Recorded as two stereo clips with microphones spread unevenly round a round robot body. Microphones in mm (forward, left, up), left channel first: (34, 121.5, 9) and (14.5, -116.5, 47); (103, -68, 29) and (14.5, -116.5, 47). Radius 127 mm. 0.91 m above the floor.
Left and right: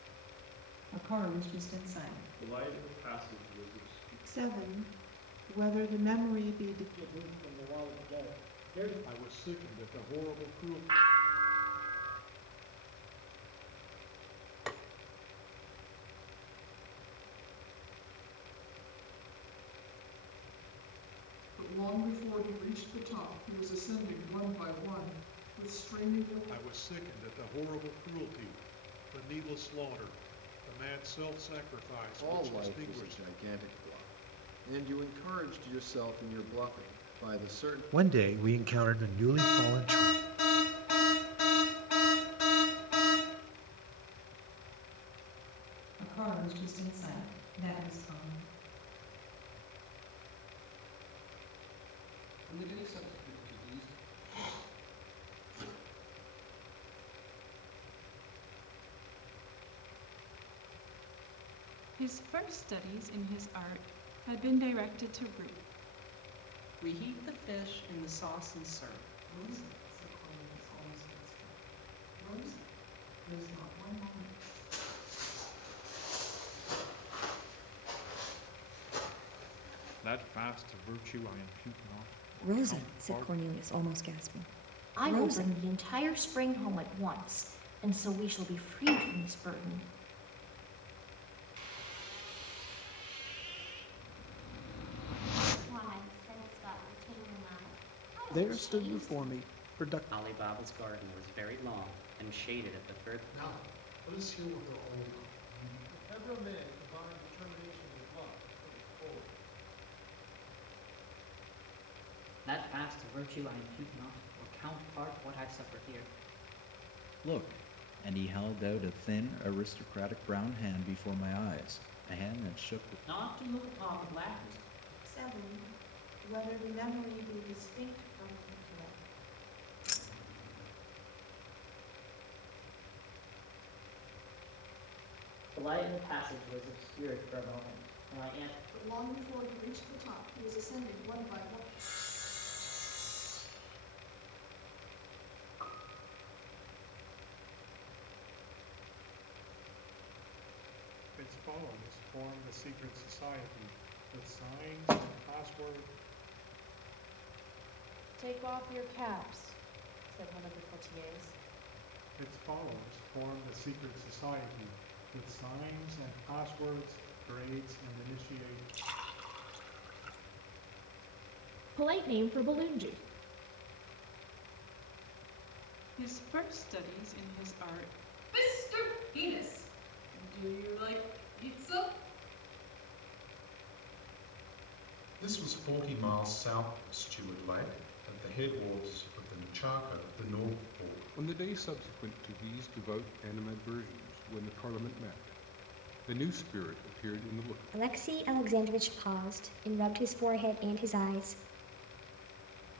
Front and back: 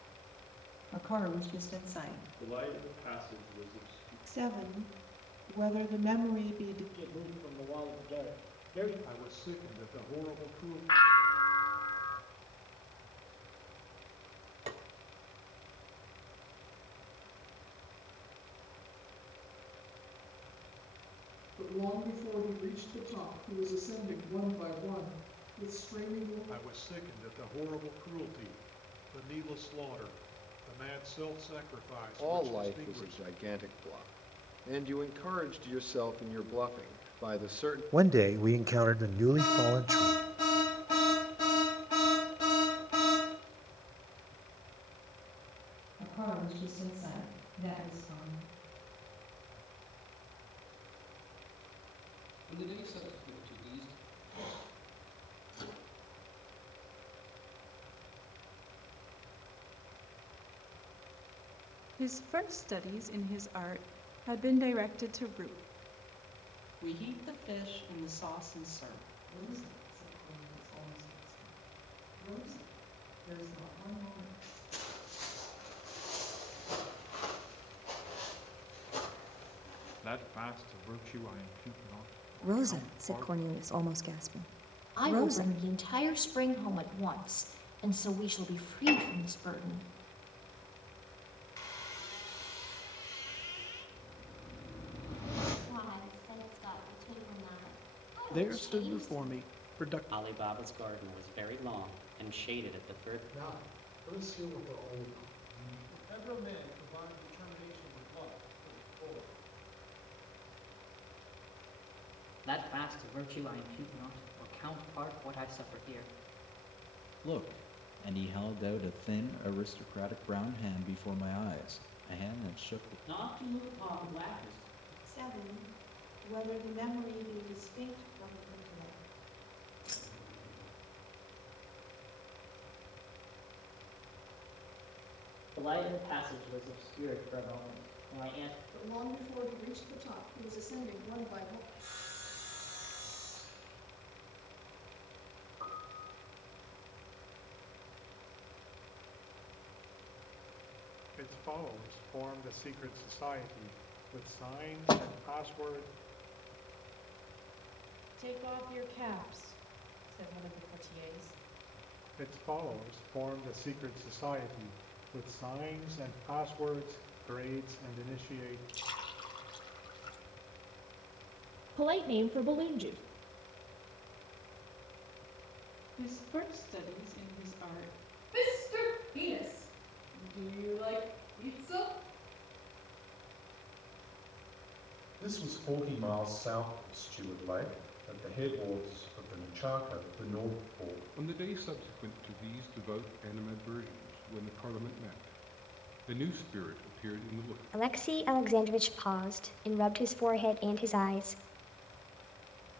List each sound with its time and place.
0.9 s a woman speaking: 25° right, 1.7 m; by 2.3 s 50° right, 2.5 m
2.4 s a man speaking: 45° left, 8 m
4.3 s a woman speaking: 145° right, 1.3 m
6.9 s a man speaking: 35° right, 3 m
9.1 s a man speaking: 45° left, 1.2 m
10.9 s a bell: 20° right, 0.6 m
14.7 s tapping: straight behind, 0.5 m
21.6 s a woman speaking: 105° left, 7.5 m
26.5 s a man speaking: 100° left, 1.2 m
32.2 s a man speaking: 70° right, 1.3 m
37.9 s a man speaking: 85° right, 0.5 m
39.4 s an alarm: 85° left, 5 m
46.0 s a woman speaking: 75° left, 5 m
52.5 s a man speaking: 5° left, 7 m
54.0 s a hiss: 100° left, 3.5 m
55.5 s a microwave: 15° right, 6.5 m
62.0 s a woman speaking: 85° right, 1.1 m
66.8 s a woman speaking: 45° left, 2 m
69.3 s a woman speaking: 95° left, 9 m
74.4 s footsteps: 65° left, 8 m; by 79.9 s 30° left, 7 m
80.0 s a man speaking: 95° left, 0.7 m
82.4 s a woman speaking: 120° right, 0.6 m
85.0 s a woman speaking: 10° right, 2 m
88.9 s a piano: 30° left, 2.5 m
91.6 s a squeak: 25° right, 4.5 m
94.0 s a whoosh: 100° left, 1.0 m
95.7 s a woman speaking: 10° right, 8 m
98.3 s a man speaking: 65° left, 0.5 m
100.1 s a man speaking: 145° right, 1.6 m
103.3 s a man speaking: 105° left, 4.5 m
105.9 s a man speaking: 20° left, 6.5 m
112.5 s a man speaking: 10° right, 3.5 m
117.2 s a man speaking: 35° left, 0.7 m
123.1 s a man speaking: 70° left, 3 m
125.1 s a woman speaking: 45° left, 3.5 m
129.8 s keys jangling: 80° left, 0.8 m
135.6 s a man speaking: 15° left, 4 m
138.7 s a woman speaking: 60° left, 7 m
141.7 s sawing: 90° left, 3.5 m
145.6 s a piano: 150° left, 1.5 m
151.2 s a man speaking: 40° right, 1.6 m
154.9 s a door slam: 10° right, 0.8 m
158.2 s a woman speaking: 170° right, 1.4 m
162.2 s a man speaking: 70° right, 1.4 m
168.7 s a splash: 15° right, 1.7 m
171.8 s a woman speaking: 145° right, 0.7 m
176.0 s a woman speaking: 85° left, 2.0 m
178.3 s a shout: 110° left, 6 m
185.2 s a man speaking: 115° left, 3.5 m
191.2 s a man speaking: 135° left, 0.9 m
197.7 s a woman speaking: 40° right, 1.3 m